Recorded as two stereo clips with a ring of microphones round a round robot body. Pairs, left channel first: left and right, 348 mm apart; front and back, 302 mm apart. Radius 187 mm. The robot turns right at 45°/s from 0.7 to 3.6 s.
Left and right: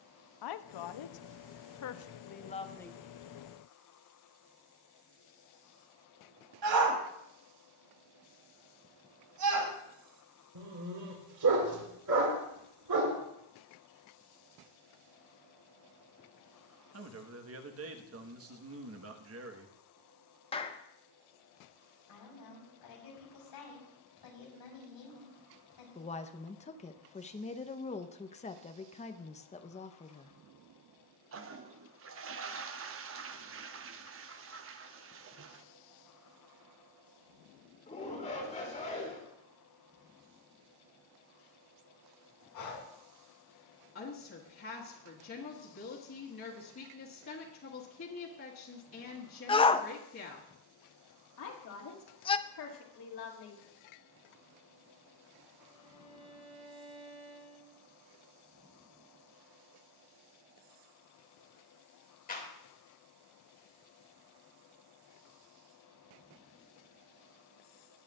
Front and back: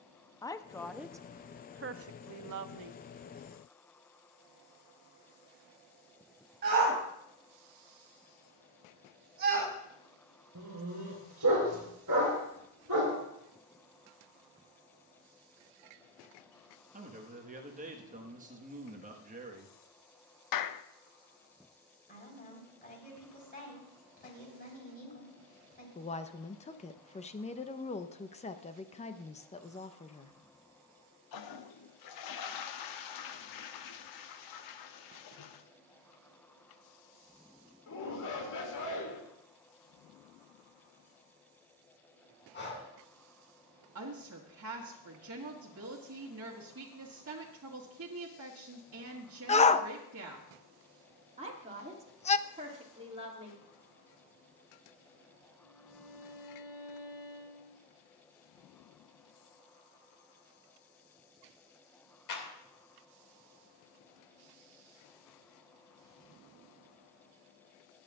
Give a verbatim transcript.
I've got it. Perfectly lovely. I went over there the other day to tell Missus Moon about Jerry. I don't know, but I hear people say plenty of money in England. Plenty. The wise woman took it, for she made it a rule to accept every kindness that was offered her. Unsurpassed for general debility, nervous weakness, stomach troubles, kidney affections, and general breakdown. I've got it. Perfectly lovely.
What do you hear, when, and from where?
0.4 s a woman speaking: 80° left, 0.8 m; by 3.0 s 175° right, 0.8 m
6.6 s a shout: 115° right, 6 m
10.6 s a dog barking: 130° right, 3.5 m
16.9 s a man speaking: 125° right, 1.3 m
20.5 s a clap: 15° left, 0.7 m
22.1 s a woman speaking: 60° left, 4.5 m
25.9 s a woman speaking: 40° left, 0.8 m
31.3 s a toilet flushing: 35° right, 0.6 m
37.9 s a shout: 20° left, 3 m
42.5 s breathing: 55° left, 2.5 m
44.0 s a woman speaking: 140° left, 1.8 m
49.5 s a shout: 35° left, 0.7 m
51.4 s a woman speaking: 110° left, 2.5 m
55.6 s a violin: 15° right, 6 m
62.3 s a clap: 25° left, 2.5 m